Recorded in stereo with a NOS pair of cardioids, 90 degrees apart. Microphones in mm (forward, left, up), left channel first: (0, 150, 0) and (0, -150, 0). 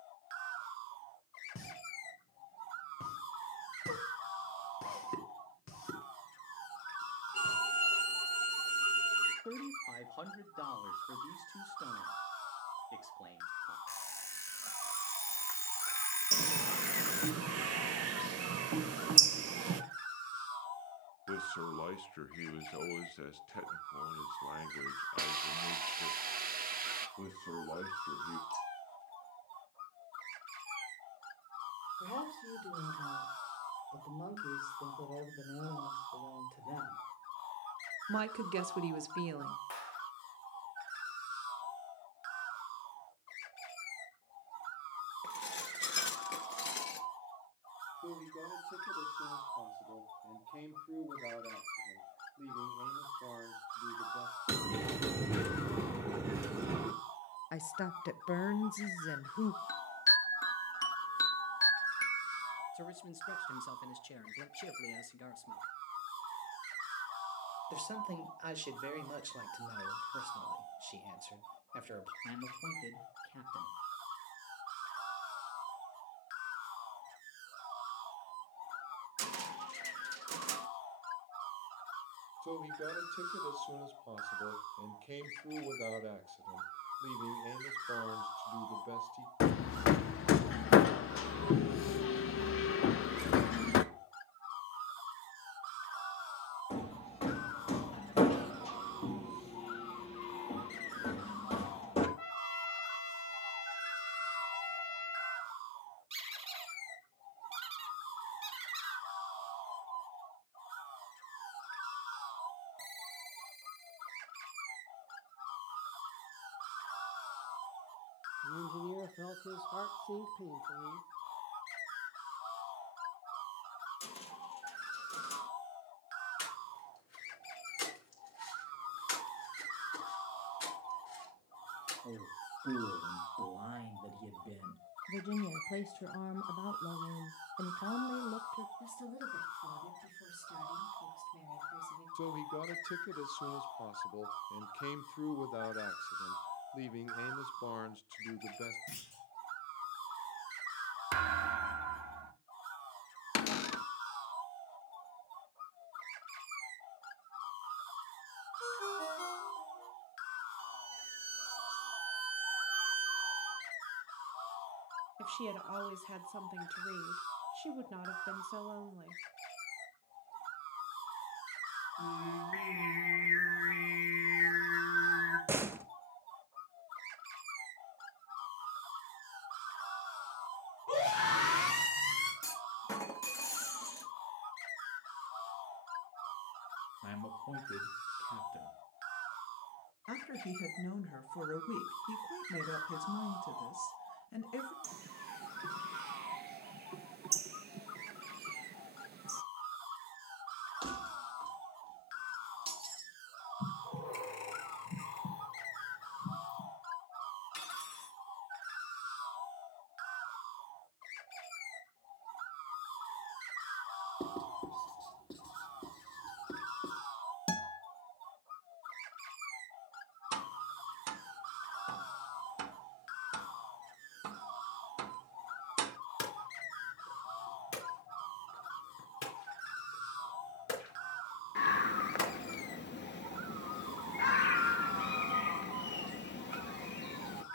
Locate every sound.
1.6 s a pop: 45° left, 2 m
7.3 s a violin: 20° left, 1.6 m
9.4 s a man speaking: 10° left, 1.5 m
13.9 s an alarm clock: 10° left, 0.9 m
16.3 s a bird: 55° right, 1.0 m
21.3 s a man speaking: 70° left, 0.8 m
25.2 s a hiss: 30° right, 0.9 m
27.2 s a man speaking: 25° left, 1.3 m
28.5 s a cat meowing: 50° left, 1.3 m
32.0 s a woman speaking: 25° left, 2.5 m
38.1 s a woman speaking: 60° right, 0.8 m
39.7 s a clap: 70° left, 3.5 m
45.2 s dishes clattering: 40° left, 0.9 m
48.0 s a man speaking: 5° left, 1.7 m
54.5 s a bell: 10° right, 1.4 m
57.5 s a woman speaking: 40° left, 0.5 m
59.7 s a chime: 10° left, 2 m
62.7 s a man speaking: 45° left, 1.0 m
67.7 s a man speaking: 25° right, 1.3 m
72.2 s a man speaking: 50° left, 1.9 m
79.2 s a cupboard door: 60° right, 0.5 m
82.4 s a man speaking: 20° right, 1.5 m
89.4 s hammering: 45° left, 0.5 m
96.7 s hammering: 20° left, 1.4 m
102.2 s a trumpet: 60° left, 3.5 m
106.1 s a squeak: 20° right, 1.4 m
112.8 s a ringtone: straight ahead, 2 m
118.4 s a man speaking: 15° left, 0.8 m
124.0 s a cupboard door: 20° left, 0.9 m
126.4 s breathing: 60° left, 3 m
132.0 s a man speaking: 20° right, 2.5 m
135.1 s a woman speaking: 35° left, 0.6 m
138.8 s a woman speaking: 65° left, 1.9 m
142.2 s a man speaking: 65° left, 0.6 m
148.9 s a clunk: 70° left, 5 m
151.1 s a thud: 70° right, 0.9 m
153.3 s a cupboard door: 65° left, 0.6 m
158.6 s a ringtone: 10° left, 1.7 m
160.6 s a violin: 20° right, 1.8 m
165.2 s a woman speaking: 20° right, 0.9 m
172.0 s singing: 70° left, 4 m
175.5 s a door slam: 10° right, 0.6 m
180.9 s a scream: 70° left, 5.5 m
182.4 s a clunk: 10° left, 1.6 m
187.0 s a man speaking: 45° left, 1.8 m
190.1 s a woman speaking: 50° left, 1.3 m
194.8 s a bird: 35° right, 0.5 m
200.8 s keys jangling: 20° right, 1.1 m
203.6 s breathing: 65° left, 3 m
207.5 s cutlery clinking: 60° left, 4.5 m
214.2 s writing: 15° left, 2.5 m
217.5 s a guitar: 15° left, 1.1 m
220.3 s tapping: 55° right, 0.9 m
226.2 s hammering: 65° left, 4 m
231.6 s a scream: 35° left, 1.3 m